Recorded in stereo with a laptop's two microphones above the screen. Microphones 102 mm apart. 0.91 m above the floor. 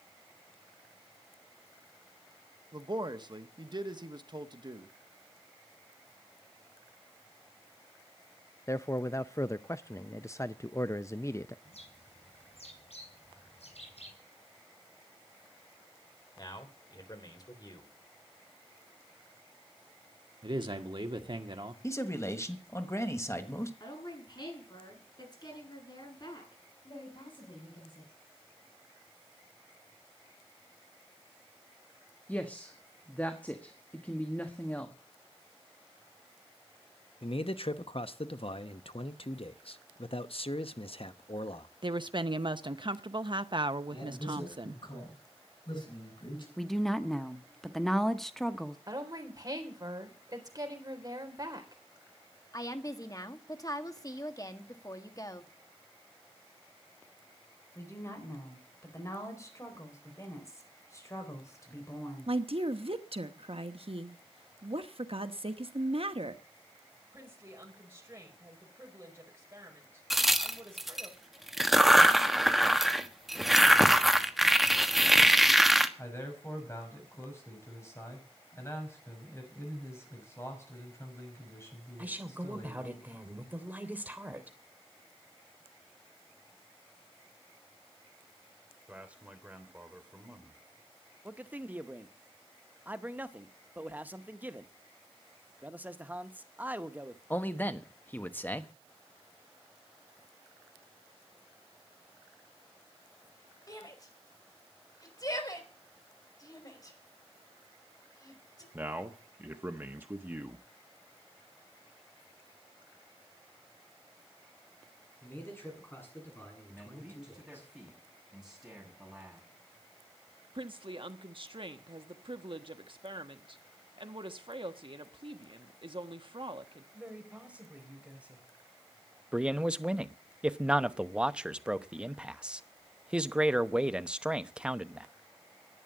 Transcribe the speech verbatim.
Laboriously, he did as he was told to do. Therefore, without further questioning, they decided to order his immediate. Now, it remains with you. It is, I believe, a thing that all... He's a relation on Granny's side, most. I don't bring paying for it. It's getting her there and back. Very possibly he does it. Yes, that's it. It can be nothing else. We made the trip across the divide in twenty-two days, without serious mishap or loss. They were spending a most uncomfortable half hour with Miss Thompson. We do not know, but the knowledge struggled. I don't mind paying for it. It's getting her there and back. I am busy now, but I will see you again before you go. We do not know, but the knowledge struggles within us, struggles to be born. My dear Victor, cried he, what for God's sake is the matter? Princely Unconstrained has the privilege of experiment, and what is heard of... I therefore bound it closely to his side, and asked him if in his exhausted and trembling condition he I shall go about it then with the lightest heart. To ask my grandfather for money. What good thing do you bring? I bring nothing, but would have something given. Greta says to Hans, I will go with you. Only then, he would say. Damn it! Damn it! Damn it! Now, it remains with you. We made the trip across the divide in twenty-two days. To their feet and stared at the lad. Princely Unconstrained has the privilege of experiment, and what is frailty in a plebeian is only frolic. Very possibly, you can say. Brienne was winning, if none of the watchers broke the impasse. His greater weight and strength counted now.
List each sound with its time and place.
2.7 s a man speaking: 40° right (ahead or behind), 1.0 m
8.7 s a man speaking: 25° left (ahead or behind), 0.5 m
11.7 s a bird: 75° left (ahead or behind), 4 m
16.4 s a man speaking: 40° left (ahead or behind), 3 m
20.4 s a man speaking: 45° right (ahead or behind), 1.6 m
21.8 s a man speaking: 25° left (ahead or behind), 1.3 m
23.8 s a woman speaking: 40° left (ahead or behind), 9.5 m
26.9 s a woman speaking: 45° left (ahead or behind), 5.5 m
32.3 s a woman speaking: 15° left (ahead or behind), 1.5 m
37.2 s a man speaking: 60° left (ahead or behind), 0.9 m
41.8 s a woman speaking: 45° right (ahead or behind), 0.7 m
43.9 s a man speaking: 50° left (ahead or behind), 10 m
46.6 s a woman speaking: 5° left (ahead or behind), 0.7 m
48.9 s a woman speaking: 35° right (ahead or behind), 4 m
52.5 s a woman speaking: 35° left (ahead or behind), 1.7 m
57.8 s a woman speaking: 30° left (ahead or behind), 4 m
62.3 s a woman speaking: 60° right (ahead or behind), 1.1 m
67.1 s a woman speaking: 25° right (ahead or behind), 5.5 m
70.1 s a crack: centre (ahead or behind), 1.4 m
76.0 s a man speaking: 25° left (ahead or behind), 7 m
82.0 s a woman speaking: 15° right (ahead or behind), 3 m
88.9 s a man speaking: 10° right (ahead or behind), 3 m
91.2 s a man speaking: 15° right (ahead or behind), 0.7 m
97.3 s a man speaking: 20° left (ahead or behind), 1.4 m
103.7 s a shout: 35° left (ahead or behind), 4.5 m
108.7 s a man speaking: 20° right (ahead or behind), 0.7 m
115.2 s a man speaking: 20° left (ahead or behind), 8 m
116.7 s a man speaking: 10° right (ahead or behind), 7.5 m
120.5 s a woman speaking: 50° right (ahead or behind), 1.4 m
126.9 s a woman speaking: 15° right (ahead or behind), 4 m
129.3 s a man speaking: 10° right (ahead or behind), 0.8 m